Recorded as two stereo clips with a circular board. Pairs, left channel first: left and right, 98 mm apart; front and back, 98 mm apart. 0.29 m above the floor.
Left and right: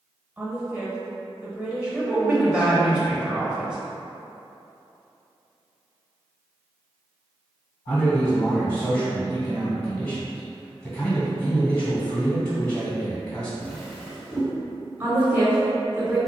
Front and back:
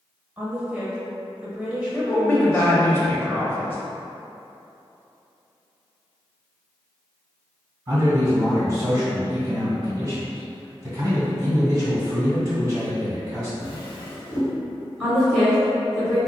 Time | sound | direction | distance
0.4 | a woman speaking | 135° right | 1.2 m
1.9 | a woman speaking | 25° right | 0.9 m
7.9 | a man speaking | 150° left | 1.8 m
13.6 | a drawer | 10° right | 1.2 m
15.0 | a woman speaking | 65° right | 1.2 m